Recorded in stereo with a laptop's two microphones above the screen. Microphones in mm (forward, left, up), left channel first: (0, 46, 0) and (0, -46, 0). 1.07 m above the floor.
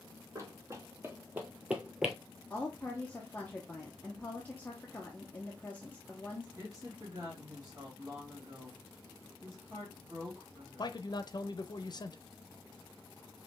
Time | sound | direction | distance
0.3 | running footsteps | 35° right (ahead or behind) | 1.3 m
2.5 | a woman speaking | 20° left (ahead or behind) | 0.8 m
6.6 | a woman speaking | 35° right (ahead or behind) | 1.7 m
10.8 | a man speaking | 50° left (ahead or behind) | 0.5 m